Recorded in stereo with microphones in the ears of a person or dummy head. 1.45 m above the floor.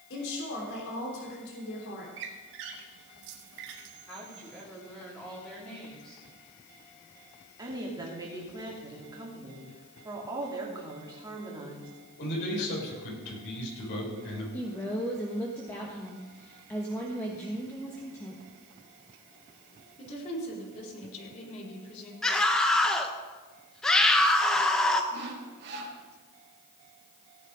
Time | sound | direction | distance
0.1 | a woman speaking | 65° left (ahead or behind) | 3.5 m
2.2 | a squeak | 60° right (ahead or behind) | 1.2 m
4.1 | a woman speaking | 10° left (ahead or behind) | 4 m
7.6 | a woman speaking | 15° right (ahead or behind) | 2.5 m
12.2 | a man speaking | 65° left (ahead or behind) | 6 m
14.5 | a woman speaking | 10° left (ahead or behind) | 1.5 m
20.0 | a woman speaking | 35° left (ahead or behind) | 4 m
22.2 | a scream | centre (ahead or behind) | 1.5 m
25.1 | sawing | 60° right (ahead or behind) | 2.0 m